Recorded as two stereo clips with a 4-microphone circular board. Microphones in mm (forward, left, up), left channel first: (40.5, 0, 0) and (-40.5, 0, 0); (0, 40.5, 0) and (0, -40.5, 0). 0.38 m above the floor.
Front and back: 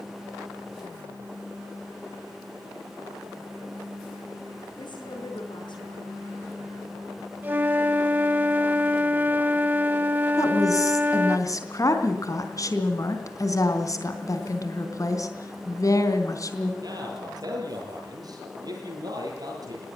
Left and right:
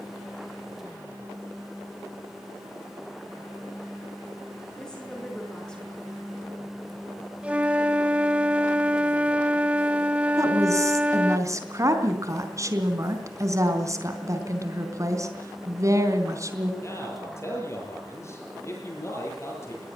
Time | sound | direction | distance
4.8 | a woman speaking | 10° left | 6.5 m
7.4 | a flute | 145° right | 1.1 m
10.4 | a woman speaking | 45° right | 3.5 m
16.8 | a man speaking | 145° left | 8.5 m